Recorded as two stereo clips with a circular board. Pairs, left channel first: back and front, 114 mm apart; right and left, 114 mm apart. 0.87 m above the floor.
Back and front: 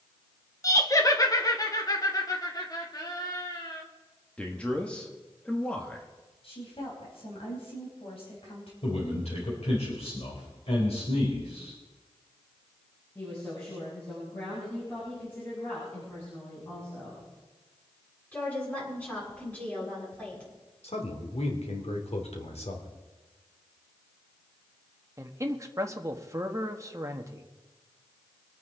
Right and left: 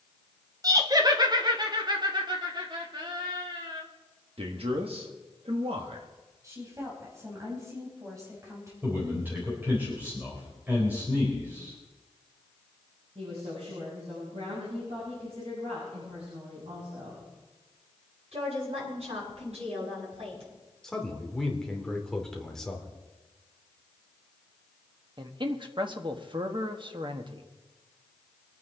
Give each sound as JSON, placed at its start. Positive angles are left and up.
{"t": 0.6, "sound": "laughter", "azimuth_deg": 135, "distance_m": 1.4}
{"t": 4.4, "sound": "a man speaking", "azimuth_deg": 105, "distance_m": 1.4}
{"t": 6.4, "sound": "a woman speaking", "azimuth_deg": 150, "distance_m": 4.5}
{"t": 8.8, "sound": "a man speaking", "azimuth_deg": 160, "distance_m": 4.0}
{"t": 13.2, "sound": "a woman speaking", "azimuth_deg": 115, "distance_m": 7.5}
{"t": 18.3, "sound": "a woman speaking", "azimuth_deg": 105, "distance_m": 7.5}
{"t": 20.8, "sound": "a man speaking", "azimuth_deg": -175, "distance_m": 2.5}
{"t": 25.2, "sound": "a man speaking", "azimuth_deg": 60, "distance_m": 1.4}